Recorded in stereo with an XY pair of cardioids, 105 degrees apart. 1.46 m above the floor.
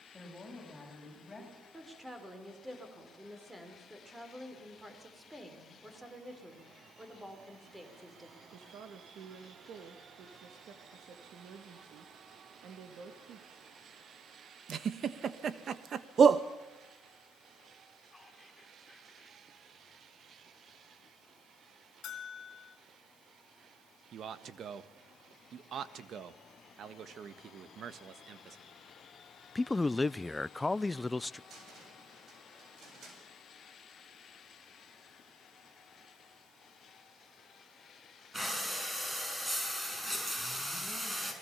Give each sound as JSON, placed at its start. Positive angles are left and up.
{"t": 0.1, "sound": "a woman speaking", "azimuth_deg": 20, "distance_m": 7.5}
{"t": 1.7, "sound": "a woman speaking", "azimuth_deg": -10, "distance_m": 5.0}
{"t": 8.5, "sound": "a woman speaking", "azimuth_deg": -65, "distance_m": 2.5}
{"t": 14.7, "sound": "a giggle", "azimuth_deg": -50, "distance_m": 1.3}
{"t": 16.2, "sound": "a shout", "azimuth_deg": -45, "distance_m": 1.0}
{"t": 18.1, "sound": "whispering", "azimuth_deg": 15, "distance_m": 5.5}
{"t": 22.0, "sound": "a bell", "azimuth_deg": 60, "distance_m": 2.5}
{"t": 24.1, "sound": "a man speaking", "azimuth_deg": -55, "distance_m": 1.5}
{"t": 29.6, "sound": "a man speaking", "azimuth_deg": 20, "distance_m": 0.5}
{"t": 31.5, "sound": "a cupboard door", "azimuth_deg": -55, "distance_m": 8.0}
{"t": 38.3, "sound": "breathing", "azimuth_deg": -10, "distance_m": 5.5}